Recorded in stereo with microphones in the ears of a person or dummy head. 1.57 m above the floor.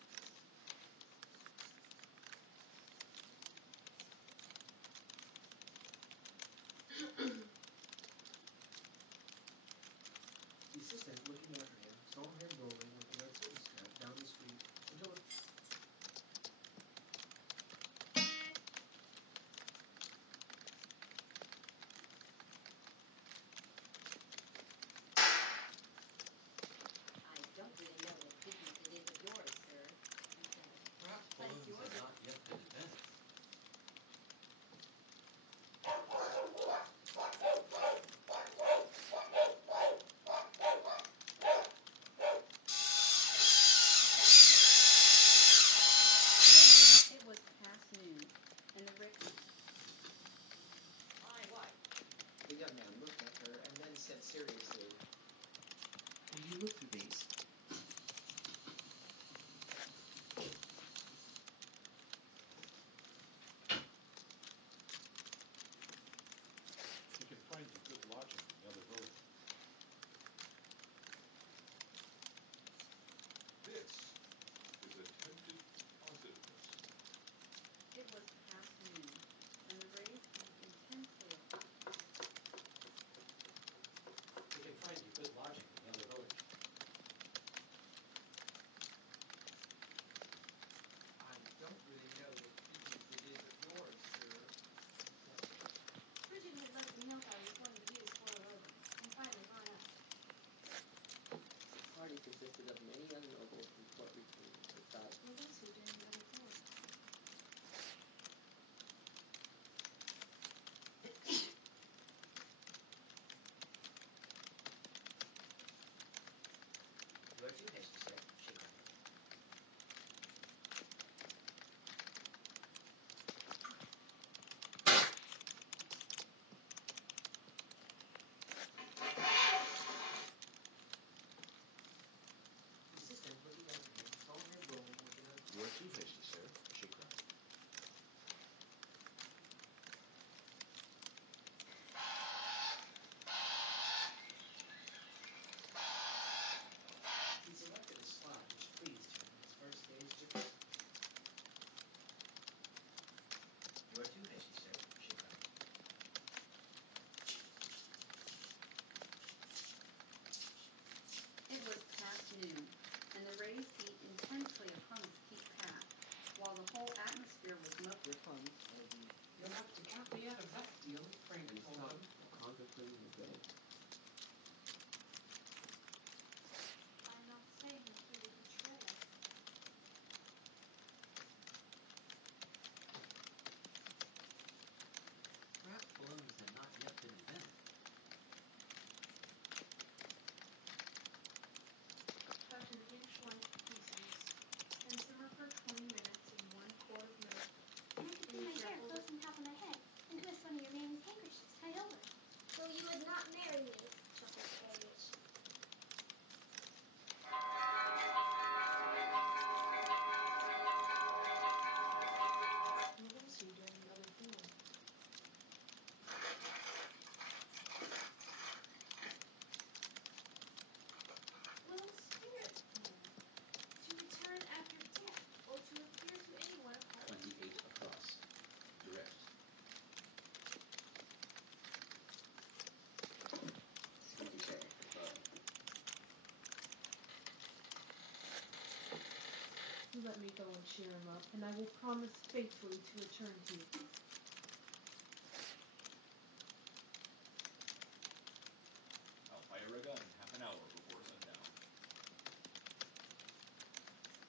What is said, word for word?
He sits there looking after him, saw him rolling with the red service cab down the street until it... I don't really know what business it is of yours, sir. Perhaps balloons have not yet been invented. And the Rick... My wife. The young man looked at her and then said seriously, "Will you look through these?" You can find you good lodging in the other building. This is attempted positiveness. It was past noon, and the rays beat intensely on. We can find you good lodging in the other village. I don't really know what business it is of yours, sir. Bridget had left the milk I was going to use boil over, and finally brought up. The party consisted of many young nobles and court retainers, besides... Well, that's who did the other court. You are too hasty, sir, she cried. The assistant, looking after him, saw her rolling with the other. You are too hasty, sir, she cried. He selected a spot which pleased him in his first day's journey. You are too hasty, sir, she cried. It was past noon, and the rays beat intensely upon the steep path, while the whole atmosphere was muffled with hums. You'll have to count me out of that deal, Frank told him. Contemplating the bed. I'm not saying through the betrayal. Perhaps balloons had not yet been invented. Cut an inch length pieces and simmer for twenty minutes in one quart of milk. And I could put my hair close on top of my head and twist one of your mammoth handkerchiefs tight over. So you would not marry me, chuckled Harriet. What was he doing the other floor? Well, spirit form. To return after death, or to appear to anyone apart. Twenty-eight across. Direct. Twenty-seven above. You let me go and cheer him up, and I will promise faithfully to return to you. I'll fire a gun half an hour before sundown.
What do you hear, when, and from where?
6.9 s throat clearing: 75° right (ahead or behind), 2.5 m
10.7 s a man speaking: 45° right (ahead or behind), 1.9 m
15.3 s keys jangling: 50° right (ahead or behind), 1.2 m
18.2 s a guitar: 5° left (ahead or behind), 0.8 m
25.2 s a clap: 70° left (ahead or behind), 0.9 m
27.2 s a woman speaking: 75° right (ahead or behind), 1.9 m
31.0 s a man speaking: 65° right (ahead or behind), 2.0 m
35.8 s a dog barking: 55° right (ahead or behind), 2.5 m
42.7 s a drill: 70° left (ahead or behind), 1.0 m
47.1 s a woman speaking: 20° left (ahead or behind), 0.6 m
49.2 s a running tap: 65° right (ahead or behind), 2.0 m
51.2 s a man speaking: 20° right (ahead or behind), 1.2 m
52.5 s a woman speaking: 70° left (ahead or behind), 1.0 m
56.3 s a woman speaking: 50° right (ahead or behind), 0.6 m
57.7 s a running tap: 30° right (ahead or behind), 2.0 m
60.4 s a drawer: 40° right (ahead or behind), 1.6 m
67.2 s a man speaking: 5° left (ahead or behind), 0.9 m
73.6 s a man speaking: 45° right (ahead or behind), 1.4 m
77.9 s a woman speaking: 40° right (ahead or behind), 1.2 m
81.5 s knocking: 55° left (ahead or behind), 0.6 m
84.5 s a man speaking: 40° right (ahead or behind), 1.9 m
91.2 s a woman speaking: 75° right (ahead or behind), 2.5 m
96.3 s a woman speaking: 45° right (ahead or behind), 2.5 m
101.7 s a man speaking: 40° left (ahead or behind), 0.7 m
105.2 s a woman speaking: 65° left (ahead or behind), 0.9 m
111.0 s a sneeze: 70° left (ahead or behind), 1.1 m
117.3 s a man speaking: 70° right (ahead or behind), 1.7 m
123.6 s crushing: 65° right (ahead or behind), 2 m
128.8 s a bird: 20° left (ahead or behind), 0.9 m
132.9 s a man speaking: 70° right (ahead or behind), 2 m
135.5 s a man speaking: 15° right (ahead or behind), 0.6 m
141.7 s a bird: 15° right (ahead or behind), 1.1 m
147.4 s a man speaking: 65° right (ahead or behind), 1.8 m
150.3 s a snare drum: 5° left (ahead or behind), 0.8 m
153.9 s a man speaking: 60° right (ahead or behind), 3 m
157.2 s writing: 55° right (ahead or behind), 0.9 m
161.5 s a woman speaking: 45° right (ahead or behind), 1.3 m
168.0 s a man speaking: 50° left (ahead or behind), 0.6 m
169.4 s a woman speaking: 40° right (ahead or behind), 2 m
171.4 s a man speaking: 85° right, 1.1 m
177.0 s a woman speaking: 45° right (ahead or behind), 1.7 m
182.9 s a microwave: 65° left (ahead or behind), 0.5 m
185.6 s a man speaking: 60° right (ahead or behind), 2 m
192.4 s a woman speaking: 45° right (ahead or behind), 2 m
198.0 s a woman speaking: 15° left (ahead or behind), 1.0 m
202.6 s a woman speaking: 55° right (ahead or behind), 0.6 m
207.2 s a bell: 40° right (ahead or behind), 1.6 m
213.0 s a woman speaking: 45° left (ahead or behind), 0.8 m
216.1 s crumpling: 70° right (ahead or behind), 1.3 m
221.6 s a woman speaking: 75° right (ahead or behind), 2.5 m
227.0 s a man speaking: 80° right, 1.3 m
233.3 s a squeak: 55° left (ahead or behind), 0.9 m
239.9 s a woman speaking: 40° right (ahead or behind), 0.5 m
243.7 s a snare drum: 60° right (ahead or behind), 1.6 m
249.3 s a man speaking: 30° right (ahead or behind), 1.0 m